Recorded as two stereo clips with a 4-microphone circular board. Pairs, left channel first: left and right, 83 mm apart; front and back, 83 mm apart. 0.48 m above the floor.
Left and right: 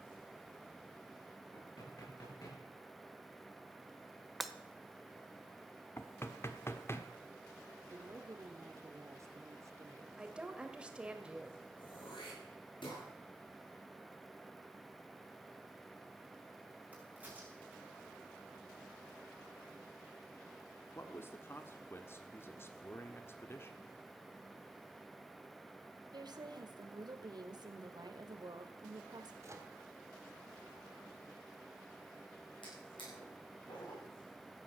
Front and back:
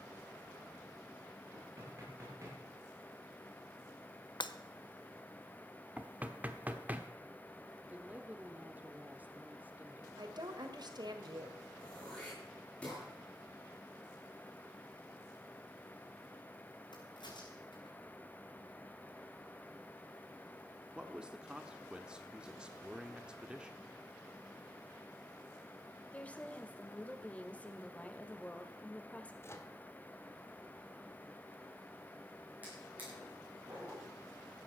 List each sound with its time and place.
1.5 s knocking: 125° left, 7.5 m
4.4 s breaking glass: straight ahead, 0.8 m
6.0 s knocking: 125° left, 1.2 m
7.9 s a woman speaking: 120° right, 1.2 m
10.2 s a woman speaking: 165° right, 1.9 m
11.8 s throat clearing: 75° left, 8 m
16.9 s a crack: 15° right, 5 m
20.9 s a man speaking: 110° left, 1.2 m
26.1 s a woman speaking: 70° right, 1.6 m
29.4 s a microwave: 45° right, 1.5 m
32.6 s a drawer: 110° left, 8 m